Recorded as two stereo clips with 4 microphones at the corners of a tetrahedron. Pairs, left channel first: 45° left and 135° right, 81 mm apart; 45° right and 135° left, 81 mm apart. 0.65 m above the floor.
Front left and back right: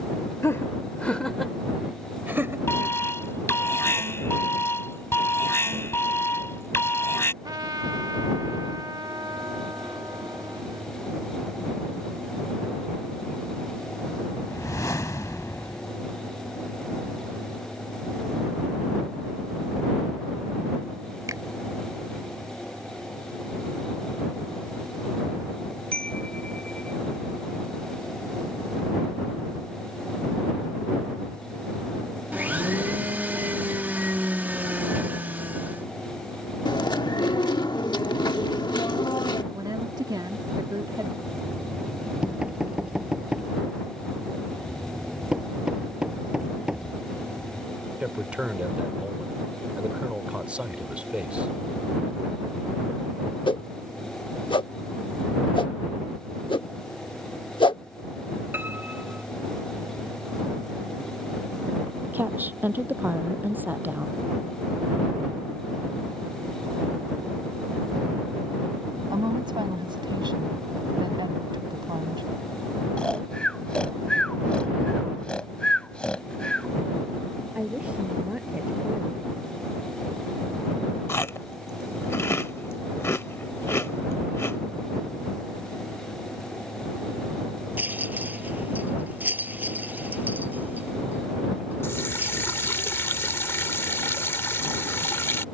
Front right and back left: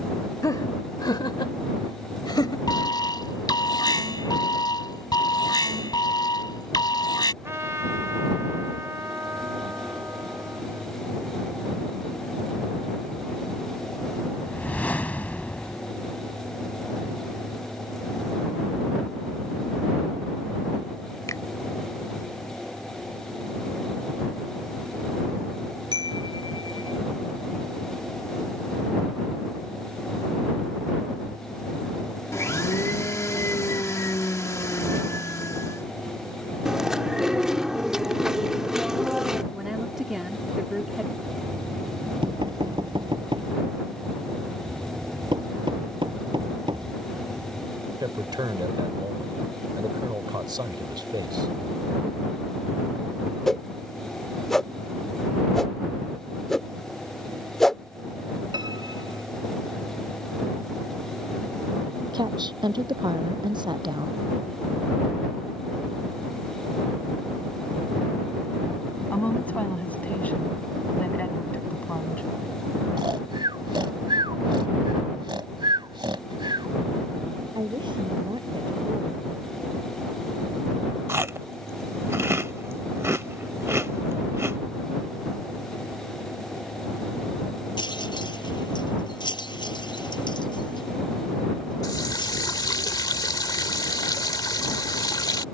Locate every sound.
0.4 s laughter: 5° right; by 2.6 s 75° right
2.7 s an alarm: 15° right
7.4 s a trumpet: 170° right
14.4 s a whoosh: 20° left
21.3 s a finger snap: 90° right
25.9 s a chime: 120° left
32.3 s a blender: 75° right
36.6 s chewing: 50° left
39.5 s a woman speaking: 145° right
41.2 s knocking: 145° left
48.0 s a man speaking: 150° left
53.5 s a whoosh: 40° left
58.5 s a piano: 160° left
62.1 s a woman speaking: 160° left
69.1 s a woman speaking: 120° right
73.0 s snoring: 120° left
77.5 s a woman speaking: 150° left
81.1 s chewing: 90° left
87.8 s a rattle: 65° right
91.8 s a running tap: 15° right